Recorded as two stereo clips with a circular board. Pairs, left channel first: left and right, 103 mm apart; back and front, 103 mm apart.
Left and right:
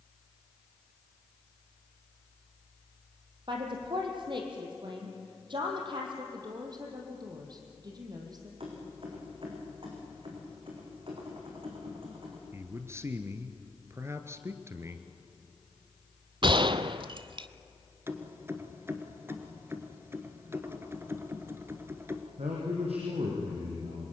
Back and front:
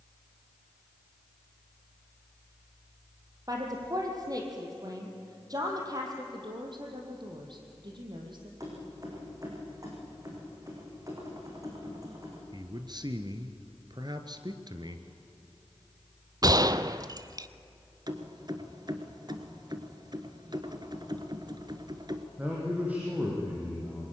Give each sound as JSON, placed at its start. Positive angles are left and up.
{"t": 3.5, "sound": "a woman speaking", "azimuth_deg": -50, "distance_m": 4.5}
{"t": 6.3, "sound": "a woman speaking", "azimuth_deg": -40, "distance_m": 4.5}
{"t": 8.6, "sound": "keys jangling", "azimuth_deg": -55, "distance_m": 6.0}
{"t": 12.5, "sound": "a man speaking", "azimuth_deg": -30, "distance_m": 1.8}
{"t": 16.4, "sound": "a gunshot", "azimuth_deg": -50, "distance_m": 0.6}
{"t": 18.1, "sound": "keys jangling", "azimuth_deg": -30, "distance_m": 1.6}
{"t": 22.4, "sound": "a man speaking", "azimuth_deg": -75, "distance_m": 5.0}